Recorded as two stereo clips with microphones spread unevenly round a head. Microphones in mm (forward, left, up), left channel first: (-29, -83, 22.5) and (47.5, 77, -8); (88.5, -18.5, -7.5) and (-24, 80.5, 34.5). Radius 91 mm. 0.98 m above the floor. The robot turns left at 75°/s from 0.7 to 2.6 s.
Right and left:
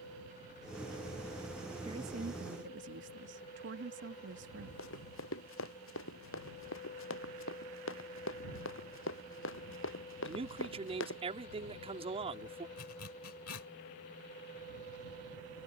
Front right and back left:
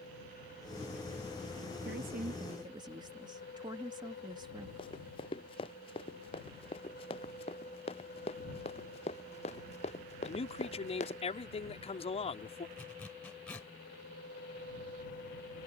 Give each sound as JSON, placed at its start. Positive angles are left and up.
{"t": 1.8, "sound": "a woman speaking", "azimuth_deg": 130}
{"t": 4.8, "sound": "running footsteps", "azimuth_deg": -105}
{"t": 10.2, "sound": "a man speaking", "azimuth_deg": 5}
{"t": 12.8, "sound": "a zipper", "azimuth_deg": -125}